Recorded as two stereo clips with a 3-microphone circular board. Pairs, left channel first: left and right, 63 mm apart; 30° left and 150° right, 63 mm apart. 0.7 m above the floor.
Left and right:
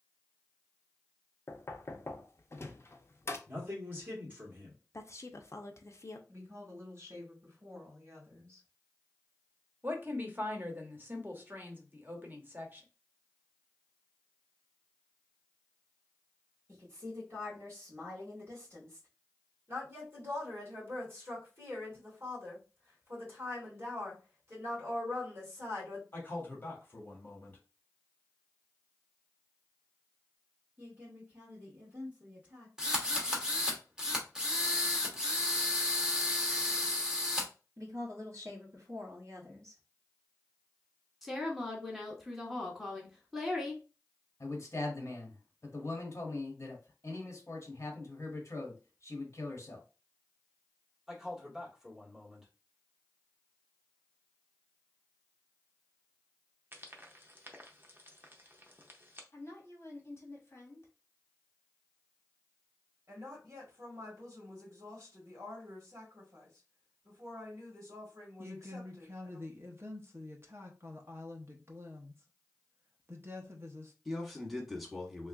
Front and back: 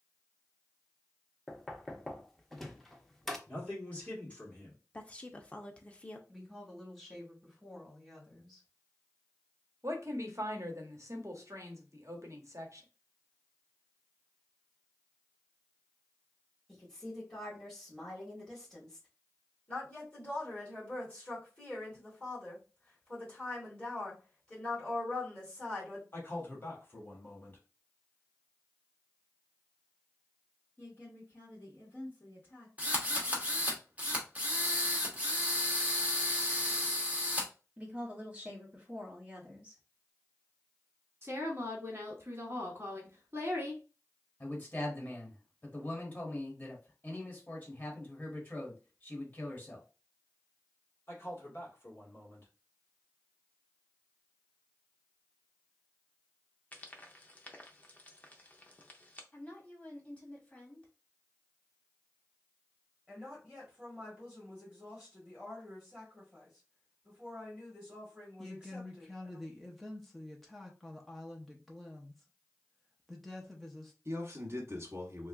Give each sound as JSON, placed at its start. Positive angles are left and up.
{"t": 1.5, "sound": "knocking", "azimuth_deg": 110, "distance_m": 0.5}
{"t": 3.5, "sound": "a man speaking", "azimuth_deg": -35, "distance_m": 1.8}
{"t": 4.9, "sound": "a woman speaking", "azimuth_deg": 90, "distance_m": 0.6}
{"t": 6.3, "sound": "a woman speaking", "azimuth_deg": -60, "distance_m": 1.9}
{"t": 9.8, "sound": "a woman speaking", "azimuth_deg": -140, "distance_m": 0.9}
{"t": 16.7, "sound": "a woman speaking", "azimuth_deg": -55, "distance_m": 1.7}
{"t": 19.7, "sound": "a woman speaking", "azimuth_deg": -40, "distance_m": 2.0}
{"t": 26.1, "sound": "a man speaking", "azimuth_deg": 55, "distance_m": 1.4}
{"t": 30.8, "sound": "a woman speaking", "azimuth_deg": -25, "distance_m": 1.6}
{"t": 32.8, "sound": "a drill", "azimuth_deg": -150, "distance_m": 1.0}
{"t": 37.8, "sound": "a woman speaking", "azimuth_deg": -85, "distance_m": 1.3}
{"t": 41.2, "sound": "a woman speaking", "azimuth_deg": -175, "distance_m": 1.1}
{"t": 44.4, "sound": "a man speaking", "azimuth_deg": 75, "distance_m": 1.3}
{"t": 51.1, "sound": "a man speaking", "azimuth_deg": -10, "distance_m": 1.7}
{"t": 56.7, "sound": "frying", "azimuth_deg": -35, "distance_m": 0.6}
{"t": 59.3, "sound": "a woman speaking", "azimuth_deg": 85, "distance_m": 1.4}
{"t": 63.1, "sound": "a woman speaking", "azimuth_deg": -60, "distance_m": 1.6}
{"t": 68.4, "sound": "a woman speaking", "azimuth_deg": -60, "distance_m": 0.7}
{"t": 74.0, "sound": "a man speaking", "azimuth_deg": 180, "distance_m": 1.0}